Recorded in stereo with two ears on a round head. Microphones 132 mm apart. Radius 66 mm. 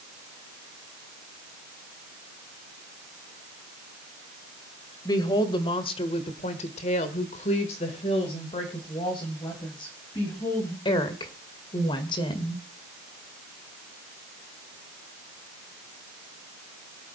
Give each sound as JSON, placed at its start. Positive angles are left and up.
{"t": 5.0, "sound": "a woman speaking", "side_deg": 25, "distance_m": 2.0}
{"t": 10.8, "sound": "a woman speaking", "side_deg": 30, "distance_m": 1.9}